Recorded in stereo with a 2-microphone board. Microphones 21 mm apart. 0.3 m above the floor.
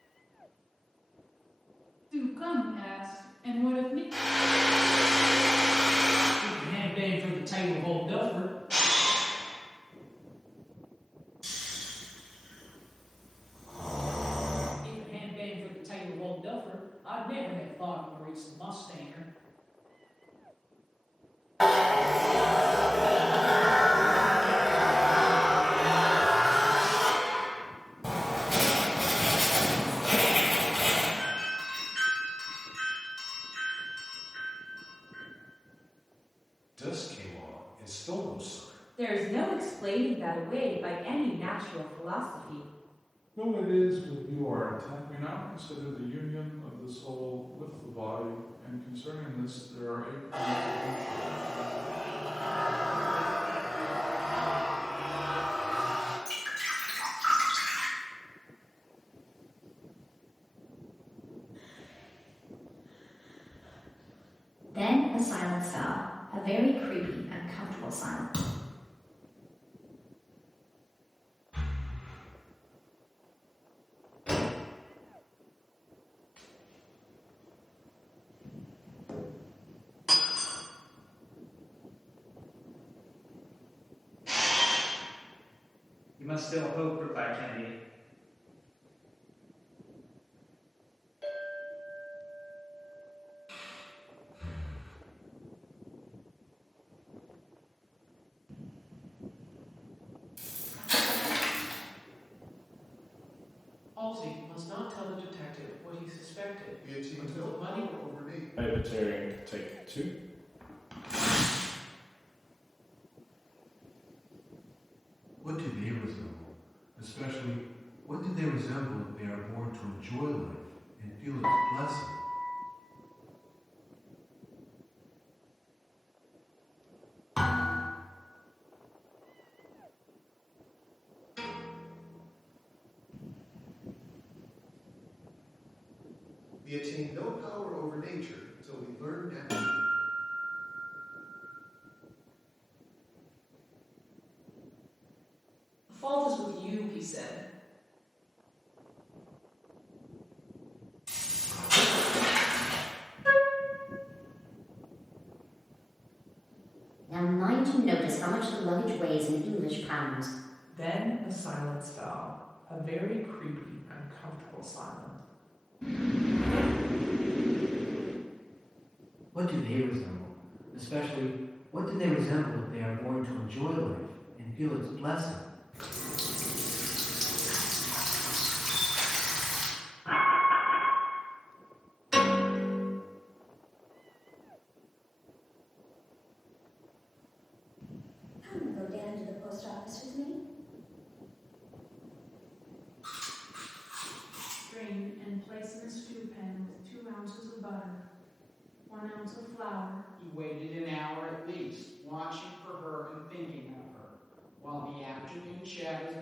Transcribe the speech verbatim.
To come ask, and what if me? Keep your hand bang for the table of old Duffer. Keep your hand bang for the table of old Duffer. I'd never have thought of Maurice the Mustanger. Dusk came on and stole them, sir. There is no explaining that away by any natural philosophy. Though it is with you are attacked, we now consider the union of the soul with the body, and concerning this there are eight Then a silence fell, a very creepy, uncomfortable silence. You must still hope, replied Kennedy. Halsey must not tell the detective what he suspected. Until money or over me. Libertarian, take two. What do they resemble? Especially, what do they resemble if they are born to enjoy life and feel its blessing? We attain no power over nature until we learn naturally. The fault is with you, he said. Now mind you notice how much the luggage weighs in English pounds. Then a silence fell, a very creepy, uncomfortable silence. What do they resemble? Especially, what do they resemble if they are born to enjoy life and feel its blessing? Come go down to the post office with me. Drain and place in a stew pan with two ounces of butter. One ounce of flour. He waited an hour at least, watching for her and thinking of her, while the afternoon shadows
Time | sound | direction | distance
2.1 | a woman speaking | 25° right (ahead or behind) | 1.1 m
4.1 | a hair dryer | 40° right (ahead or behind) | 1.9 m
6.4 | a woman speaking | centre (ahead or behind) | 1.9 m
8.7 | a camera shutter | 55° left (ahead or behind) | 0.8 m
11.4 | snoring | 15° left (ahead or behind) | 0.8 m
14.8 | a woman speaking | 10° right (ahead or behind) | 1.1 m
21.6 | a zipper | centre (ahead or behind) | 0.6 m
28.0 | writing | centre (ahead or behind) | 0.8 m
31.2 | a doorbell | 25° left (ahead or behind) | 1.4 m
36.8 | a man speaking | 20° left (ahead or behind) | 1.1 m
39.0 | a woman speaking | 25° right (ahead or behind) | 1.2 m
43.4 | a man speaking | 10° right (ahead or behind) | 1.0 m
45.1 | a man speaking | 10° left (ahead or behind) | 1.2 m
50.3 | a zipper | 5° right (ahead or behind) | 2.0 m
56.2 | dripping | 55° left (ahead or behind) | 1.5 m
61.5 | whispering | 40° left (ahead or behind) | 1.5 m
64.7 | a woman speaking | 30° left (ahead or behind) | 1.5 m
68.3 | a thud | 65° left (ahead or behind) | 0.8 m
71.5 | breathing | 60° right (ahead or behind) | 1.1 m
74.3 | a door slam | 55° left (ahead or behind) | 1.7 m
76.4 | tapping | 70° left (ahead or behind) | 0.5 m
80.1 | breaking glass | 25° right (ahead or behind) | 1.2 m
84.3 | a camera shutter | 20° left (ahead or behind) | 1.3 m
86.2 | a man speaking | 30° left (ahead or behind) | 1.3 m
91.2 | a clink | 60° right (ahead or behind) | 1.1 m
93.5 | breathing | 10° left (ahead or behind) | 0.5 m
100.4 | an explosion | 5° right (ahead or behind) | 0.6 m
104.0 | a woman speaking | 35° left (ahead or behind) | 1.0 m
106.8 | a man speaking | 15° right (ahead or behind) | 1.4 m
108.6 | tearing paper | 40° right (ahead or behind) | 0.5 m
115.4 | a man speaking | 15° left (ahead or behind) | 1.7 m
121.4 | a piano | 25° left (ahead or behind) | 0.6 m
127.4 | a thud | 15° left (ahead or behind) | 1.4 m
131.4 | a piano | 30° left (ahead or behind) | 1.6 m
136.6 | a man speaking | 30° left (ahead or behind) | 1.1 m
139.5 | a guitar | 35° right (ahead or behind) | 0.6 m
145.9 | a woman speaking | 20° left (ahead or behind) | 1.2 m
151.1 | an explosion | 35° left (ahead or behind) | 1.4 m
153.2 | a flute | 20° right (ahead or behind) | 0.6 m
157.1 | a woman speaking | centre (ahead or behind) | 1.3 m
160.7 | a woman speaking | 30° left (ahead or behind) | 1.0 m
165.8 | a whoosh | 35° left (ahead or behind) | 0.9 m
169.3 | a man speaking | 20° left (ahead or behind) | 1.1 m
175.7 | a running tap | 10° right (ahead or behind) | 0.6 m
178.7 | a camera shutter | 25° left (ahead or behind) | 1.2 m
180.1 | an alarm | 50° left (ahead or behind) | 1.6 m
182.1 | a piano | 5° right (ahead or behind) | 1.4 m
188.4 | a woman speaking | 30° left (ahead or behind) | 1.0 m
193.0 | chewing | 40° left (ahead or behind) | 1.6 m
194.7 | a woman speaking | 5° left (ahead or behind) | 1.8 m
200.2 | a woman speaking | 45° right (ahead or behind) | 1.9 m